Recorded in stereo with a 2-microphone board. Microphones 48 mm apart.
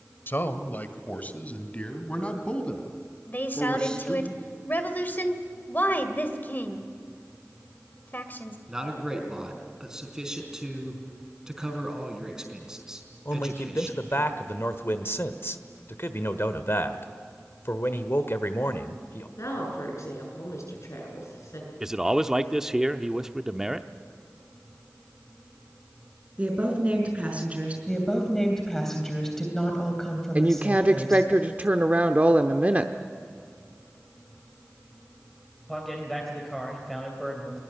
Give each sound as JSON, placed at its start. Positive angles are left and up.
{"t": 0.3, "sound": "a man speaking", "side_deg": 45, "distance_m": 1.6}
{"t": 3.3, "sound": "a woman speaking", "side_deg": 40, "distance_m": 2.5}
{"t": 8.7, "sound": "a man speaking", "side_deg": -10, "distance_m": 4.5}
{"t": 13.2, "sound": "a man speaking", "side_deg": 55, "distance_m": 1.4}
{"t": 19.4, "sound": "a woman speaking", "side_deg": 75, "distance_m": 7.5}
{"t": 21.8, "sound": "a man speaking", "side_deg": -10, "distance_m": 0.8}
{"t": 26.4, "sound": "a woman speaking", "side_deg": -25, "distance_m": 5.0}
{"t": 27.9, "sound": "a woman speaking", "side_deg": 10, "distance_m": 3.0}
{"t": 30.4, "sound": "a woman speaking", "side_deg": -30, "distance_m": 0.9}
{"t": 35.7, "sound": "a man speaking", "side_deg": 5, "distance_m": 3.0}